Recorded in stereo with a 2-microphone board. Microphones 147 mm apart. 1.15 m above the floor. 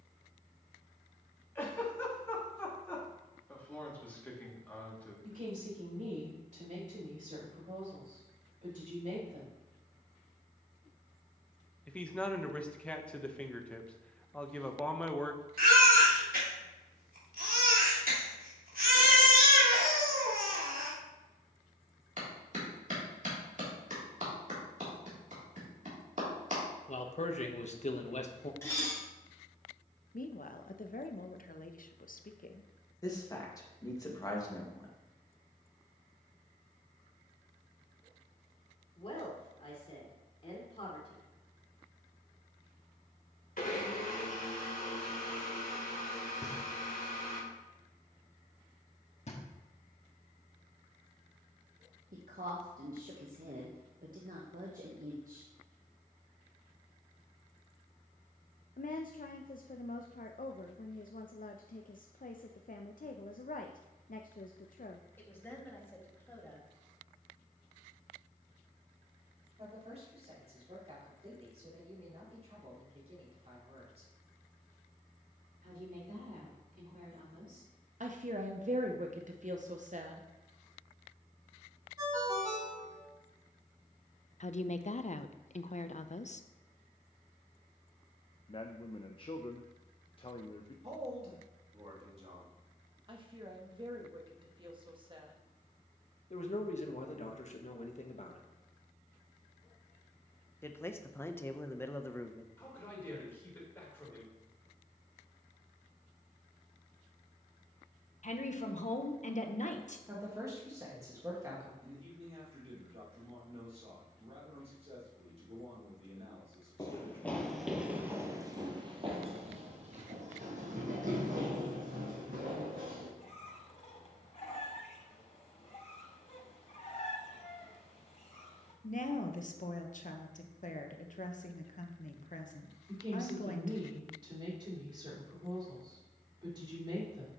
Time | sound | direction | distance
1.6 | a giggle | 15° left (ahead or behind) | 1.8 m
3.5 | a man speaking | 10° left (ahead or behind) | 2.5 m
5.2 | a woman speaking | 65° right (ahead or behind) | 4.5 m
11.9 | a man speaking | 10° left (ahead or behind) | 0.9 m
15.6 | a baby crying | 80° right | 2.5 m
22.2 | a clap | 60° right (ahead or behind) | 3 m
26.9 | a man speaking | 50° left (ahead or behind) | 1.0 m
28.6 | dishes clattering | 20° left (ahead or behind) | 1.9 m
30.1 | a woman speaking | 70° left (ahead or behind) | 0.7 m
33.0 | a man speaking | 25° left (ahead or behind) | 1.8 m
39.0 | a woman speaking | 40° left (ahead or behind) | 2.5 m
43.6 | a blender | 70° left (ahead or behind) | 2.0 m
46.4 | knocking | 50° left (ahead or behind) | 1.4 m
52.1 | a woman speaking | 70° right (ahead or behind) | 1.2 m
58.8 | a woman speaking | 70° left (ahead or behind) | 0.5 m
65.2 | a woman speaking | 15° left (ahead or behind) | 2 m
69.6 | a man speaking | 45° right (ahead or behind) | 4 m
75.6 | a woman speaking | 85° right | 4 m
78.0 | a woman speaking | 55° right (ahead or behind) | 0.7 m
82.0 | a ringtone | 30° right (ahead or behind) | 4 m
84.4 | a woman speaking | 55° left (ahead or behind) | 0.5 m
88.5 | a man speaking | 35° left (ahead or behind) | 0.5 m
90.8 | a man speaking | 40° right (ahead or behind) | 2.5 m
93.1 | a woman speaking | 35° right (ahead or behind) | 1.2 m
96.3 | a man speaking | 50° left (ahead or behind) | 1.2 m
100.6 | a man speaking | 15° left (ahead or behind) | 0.7 m
102.6 | a man speaking | 15° left (ahead or behind) | 4 m
108.2 | a woman speaking | 55° left (ahead or behind) | 1.0 m
110.1 | a man speaking | 20° right (ahead or behind) | 1.7 m
111.8 | a man speaking | 45° right (ahead or behind) | 4.5 m
116.8 | running footsteps | 20° left (ahead or behind) | 1.2 m
123.2 | a squeak | 45° left (ahead or behind) | 1.3 m
128.8 | a woman speaking | 60° left (ahead or behind) | 1.0 m
132.9 | a woman speaking | 30° right (ahead or behind) | 4 m